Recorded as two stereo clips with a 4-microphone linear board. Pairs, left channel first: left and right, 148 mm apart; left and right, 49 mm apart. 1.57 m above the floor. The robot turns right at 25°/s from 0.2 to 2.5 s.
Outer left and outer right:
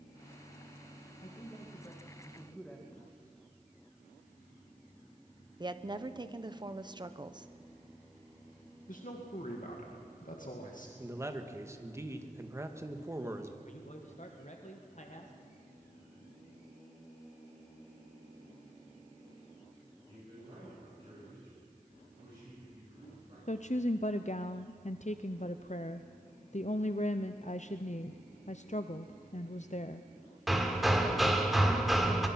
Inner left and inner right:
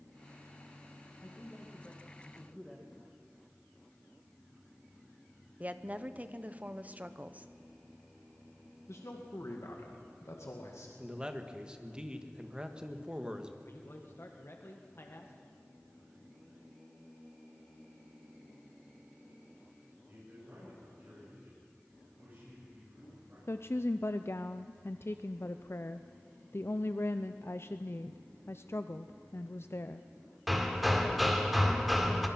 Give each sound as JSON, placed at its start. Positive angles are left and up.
{"t": 1.2, "sound": "a man speaking", "azimuth_deg": 140, "distance_m": 1.7}
{"t": 5.6, "sound": "a woman speaking", "side_deg": -30, "distance_m": 1.0}
{"t": 8.9, "sound": "a man speaking", "side_deg": 65, "distance_m": 2.0}
{"t": 11.0, "sound": "a man speaking", "side_deg": -20, "distance_m": 1.6}
{"t": 13.6, "sound": "a man speaking", "side_deg": 55, "distance_m": 1.5}
{"t": 20.1, "sound": "a man speaking", "side_deg": -40, "distance_m": 9.5}
{"t": 23.5, "sound": "a woman speaking", "side_deg": 55, "distance_m": 0.6}
{"t": 30.5, "sound": "hammering", "side_deg": 0, "distance_m": 2.0}